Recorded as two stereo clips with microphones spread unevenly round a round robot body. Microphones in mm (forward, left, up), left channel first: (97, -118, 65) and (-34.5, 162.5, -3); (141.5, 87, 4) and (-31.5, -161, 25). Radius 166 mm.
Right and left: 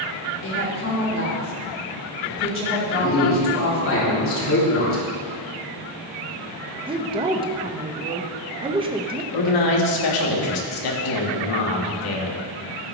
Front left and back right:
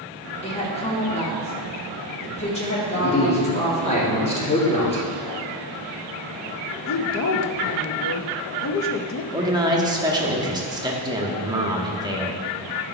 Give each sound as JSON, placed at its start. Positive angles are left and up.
{"t": 0.4, "sound": "a woman speaking", "azimuth_deg": -10, "distance_m": 2.5}
{"t": 2.9, "sound": "a man speaking", "azimuth_deg": -15, "distance_m": 2.0}
{"t": 6.9, "sound": "a woman speaking", "azimuth_deg": 60, "distance_m": 0.5}
{"t": 9.3, "sound": "a man speaking", "azimuth_deg": -45, "distance_m": 1.3}